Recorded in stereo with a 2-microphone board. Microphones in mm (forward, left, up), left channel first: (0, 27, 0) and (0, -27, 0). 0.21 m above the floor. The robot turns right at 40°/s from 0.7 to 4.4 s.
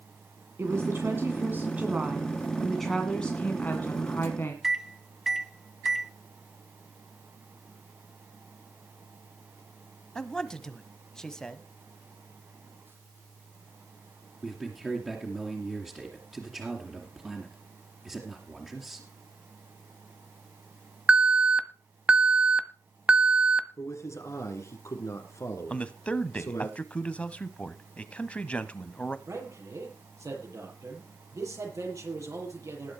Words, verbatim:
It was the twenty-first of July when the travellers came out on the high bank. I want to do it, she said. We have been carried back a million years, David, to the childhood of a planet. Is it not wondrous? For with his eye he could not follow. On the third day so after Kutuzov's report, a country gentleman or... Frankly, said the doctor, this adventure is altogether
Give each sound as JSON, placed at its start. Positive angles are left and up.
{"t": 0.6, "sound": "a woman speaking", "azimuth_deg": -80, "distance_m": 1.8}
{"t": 4.6, "sound": "a microwave", "side_deg": -5, "distance_m": 1.2}
{"t": 10.2, "sound": "a man speaking", "side_deg": 10, "distance_m": 1.1}
{"t": 14.4, "sound": "a man speaking", "side_deg": -10, "distance_m": 2.5}
{"t": 21.1, "sound": "an alarm", "side_deg": -15, "distance_m": 0.9}
{"t": 23.8, "sound": "a man speaking", "side_deg": 65, "distance_m": 2.5}
{"t": 25.7, "sound": "a man speaking", "side_deg": 20, "distance_m": 1.0}
{"t": 29.3, "sound": "a man speaking", "side_deg": -75, "distance_m": 6.5}